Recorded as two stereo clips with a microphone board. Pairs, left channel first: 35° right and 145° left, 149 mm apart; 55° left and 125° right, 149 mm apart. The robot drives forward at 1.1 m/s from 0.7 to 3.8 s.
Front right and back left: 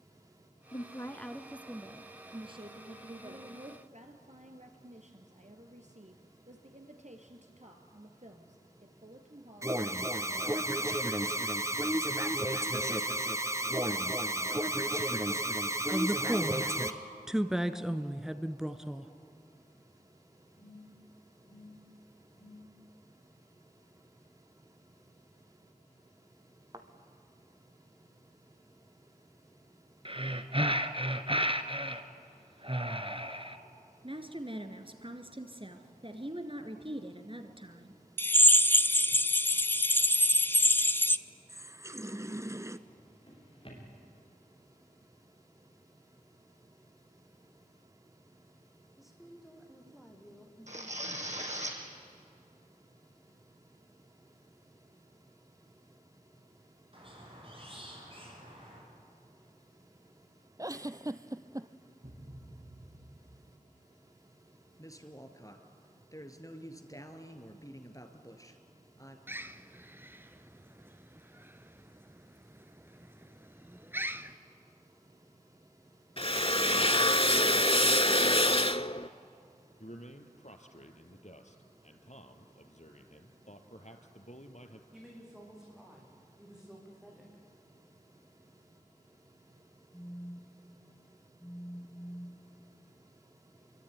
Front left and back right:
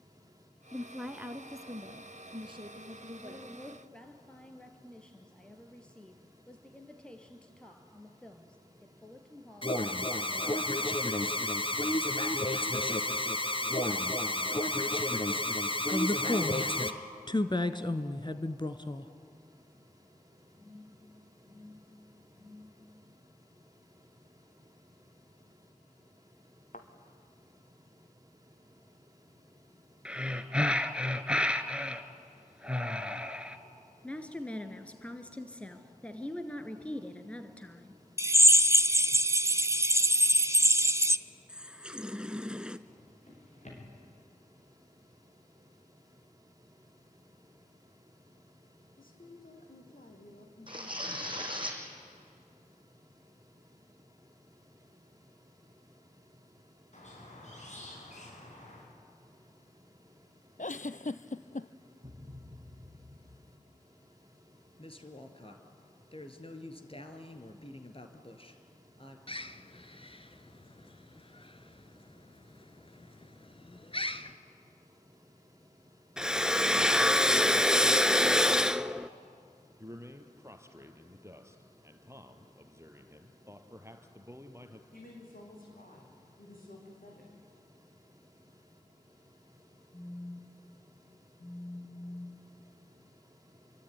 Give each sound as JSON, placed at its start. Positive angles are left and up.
{"t": 0.7, "sound": "a woman speaking", "azimuth_deg": -25, "distance_m": 1.1}
{"t": 3.2, "sound": "a woman speaking", "azimuth_deg": 125, "distance_m": 2.5}
{"t": 9.6, "sound": "an alarm", "azimuth_deg": 85, "distance_m": 1.2}
{"t": 15.9, "sound": "a woman speaking", "azimuth_deg": 60, "distance_m": 1.2}
{"t": 20.5, "sound": "a phone buzzing", "azimuth_deg": -40, "distance_m": 5.5}
{"t": 26.7, "sound": "a thud", "azimuth_deg": 85, "distance_m": 3.0}
{"t": 30.1, "sound": "breathing", "azimuth_deg": 155, "distance_m": 1.2}
{"t": 34.0, "sound": "a woman speaking", "azimuth_deg": 130, "distance_m": 1.8}
{"t": 38.2, "sound": "a drill", "azimuth_deg": -90, "distance_m": 0.5}
{"t": 41.5, "sound": "a running tap", "azimuth_deg": 165, "distance_m": 0.7}
{"t": 42.9, "sound": "a drawer", "azimuth_deg": 20, "distance_m": 8.0}
{"t": 49.0, "sound": "a woman speaking", "azimuth_deg": 55, "distance_m": 5.0}
{"t": 50.7, "sound": "tearing paper", "azimuth_deg": 180, "distance_m": 3.5}
{"t": 56.9, "sound": "a squeak", "azimuth_deg": 95, "distance_m": 8.0}
{"t": 60.6, "sound": "a giggle", "azimuth_deg": 80, "distance_m": 0.7}
{"t": 62.0, "sound": "a thud", "azimuth_deg": 175, "distance_m": 4.0}
{"t": 64.8, "sound": "a woman speaking", "azimuth_deg": 25, "distance_m": 2.5}
{"t": 69.3, "sound": "a bird", "azimuth_deg": 80, "distance_m": 1.0}
{"t": 76.2, "sound": "a drill", "azimuth_deg": -40, "distance_m": 0.5}
{"t": 79.8, "sound": "a man speaking", "azimuth_deg": -55, "distance_m": 2.0}
{"t": 84.9, "sound": "a woman speaking", "azimuth_deg": 60, "distance_m": 8.5}
{"t": 89.9, "sound": "a phone buzzing", "azimuth_deg": 50, "distance_m": 6.5}